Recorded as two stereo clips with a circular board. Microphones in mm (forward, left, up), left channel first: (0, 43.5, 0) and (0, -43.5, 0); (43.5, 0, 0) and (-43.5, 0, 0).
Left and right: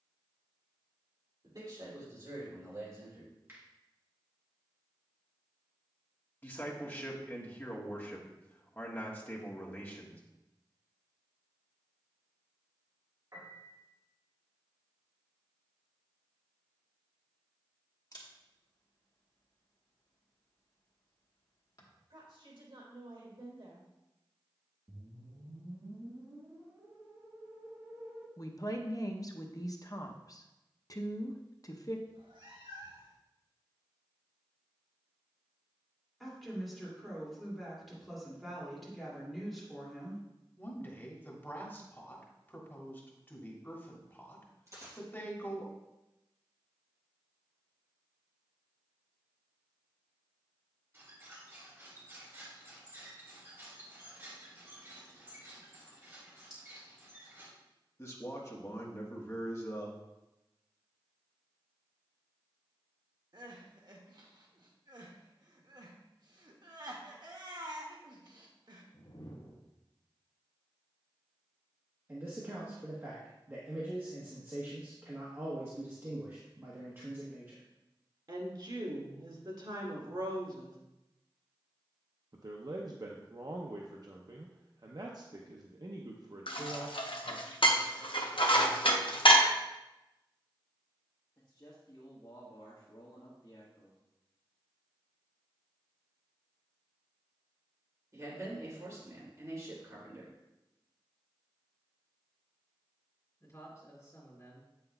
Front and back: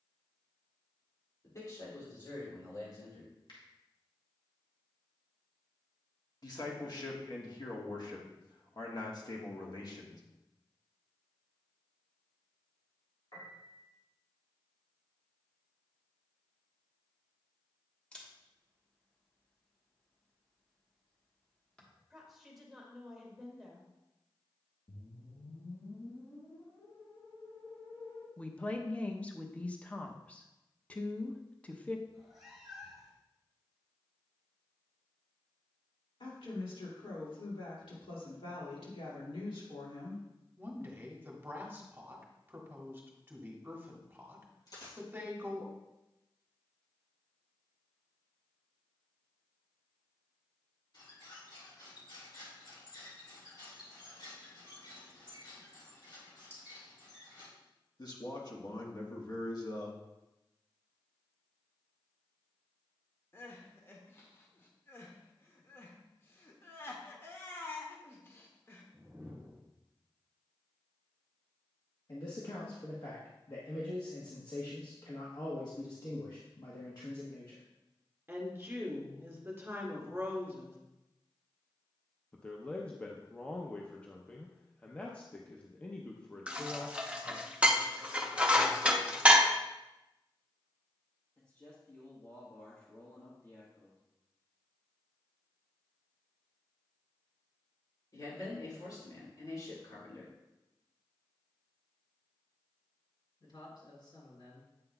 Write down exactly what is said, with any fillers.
The big shed was deserted when the lads entered. Discipleship and hero worship are not stable relations. Perhaps she did not know I had been there. We played games with these tops. Two to fifty. After Mister Crow flew back to Pleasant Valley to gather news for him, one day the brass pot proposed to the earthen pot that they go This watch of mine never varies, uh... And this accounts for the fact that images and sensations cannot always be distinguished by their intrinsic nature. And June is the time of roses. But their legs bent the wrong way for jumping, and that stick isn't any good for a tail. It's just the old Wabash rolling up the echo. He had been a forestman and a ship carpenter. The tops of some of them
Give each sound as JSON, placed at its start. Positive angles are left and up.
{"t": 1.4, "sound": "a man speaking", "azimuth_deg": -55, "distance_m": 2.5}
{"t": 3.5, "sound": "a finger snap", "azimuth_deg": -30, "distance_m": 1.8}
{"t": 6.4, "sound": "a man speaking", "azimuth_deg": 25, "distance_m": 1.2}
{"t": 13.3, "sound": "a piano", "azimuth_deg": -40, "distance_m": 2.5}
{"t": 18.1, "sound": "a camera shutter", "azimuth_deg": 70, "distance_m": 1.1}
{"t": 22.1, "sound": "a woman speaking", "azimuth_deg": -95, "distance_m": 1.8}
{"t": 24.9, "sound": "a whoosh", "azimuth_deg": -30, "distance_m": 1.6}
{"t": 28.4, "sound": "a woman speaking", "azimuth_deg": 70, "distance_m": 0.6}
{"t": 32.1, "sound": "a cat meowing", "azimuth_deg": -90, "distance_m": 1.9}
{"t": 36.2, "sound": "a woman speaking", "azimuth_deg": 0, "distance_m": 2.5}
{"t": 40.6, "sound": "a woman speaking", "azimuth_deg": 135, "distance_m": 1.0}
{"t": 44.7, "sound": "a dropped coin", "azimuth_deg": -40, "distance_m": 3.0}
{"t": 50.9, "sound": "a squeak", "azimuth_deg": -30, "distance_m": 3.0}
{"t": 56.5, "sound": "a clink", "azimuth_deg": -60, "distance_m": 3.0}
{"t": 58.0, "sound": "a man speaking", "azimuth_deg": 35, "distance_m": 1.2}
{"t": 63.3, "sound": "crying", "azimuth_deg": -60, "distance_m": 0.9}
{"t": 68.9, "sound": "a whoosh", "azimuth_deg": 115, "distance_m": 1.0}
{"t": 72.1, "sound": "a man speaking", "azimuth_deg": -30, "distance_m": 1.1}
{"t": 78.3, "sound": "a woman speaking", "azimuth_deg": -115, "distance_m": 1.6}
{"t": 82.3, "sound": "a man speaking", "azimuth_deg": -70, "distance_m": 0.6}
{"t": 86.5, "sound": "dishes clattering", "azimuth_deg": 105, "distance_m": 0.6}
{"t": 91.4, "sound": "a man speaking", "azimuth_deg": 50, "distance_m": 1.4}
{"t": 98.1, "sound": "a man speaking", "azimuth_deg": -40, "distance_m": 2.5}
{"t": 103.4, "sound": "a man speaking", "azimuth_deg": 35, "distance_m": 3.0}